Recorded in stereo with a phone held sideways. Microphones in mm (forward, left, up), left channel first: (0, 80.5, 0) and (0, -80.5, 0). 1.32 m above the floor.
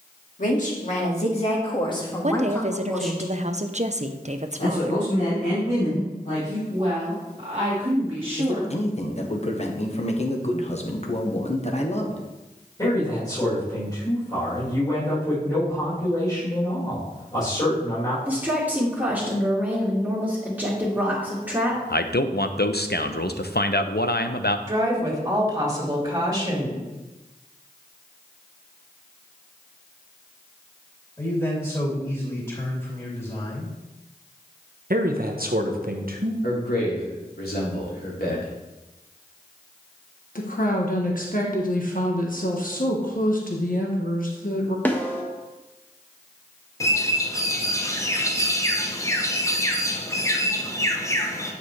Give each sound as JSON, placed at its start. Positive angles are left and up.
{"t": 0.4, "sound": "a woman speaking", "side_deg": 55, "distance_m": 2.0}
{"t": 2.2, "sound": "a woman speaking", "side_deg": -45, "distance_m": 0.6}
{"t": 4.6, "sound": "a man speaking", "side_deg": 50, "distance_m": 3.5}
{"t": 6.7, "sound": "a woman speaking", "side_deg": -35, "distance_m": 1.7}
{"t": 8.4, "sound": "a man speaking", "side_deg": 40, "distance_m": 1.1}
{"t": 12.8, "sound": "a man speaking", "side_deg": 25, "distance_m": 4.5}
{"t": 18.2, "sound": "a woman speaking", "side_deg": -10, "distance_m": 2.0}
{"t": 21.9, "sound": "a man speaking", "side_deg": 80, "distance_m": 0.6}
{"t": 24.7, "sound": "a woman speaking", "side_deg": -25, "distance_m": 2.5}
{"t": 31.2, "sound": "a man speaking", "side_deg": 20, "distance_m": 3.0}
{"t": 34.9, "sound": "a man speaking", "side_deg": -65, "distance_m": 1.1}
{"t": 36.4, "sound": "a man speaking", "side_deg": 70, "distance_m": 3.0}
{"t": 40.4, "sound": "a woman speaking", "side_deg": 60, "distance_m": 1.3}
{"t": 44.9, "sound": "a snare drum", "side_deg": 10, "distance_m": 1.2}
{"t": 46.8, "sound": "a bird", "side_deg": 20, "distance_m": 0.8}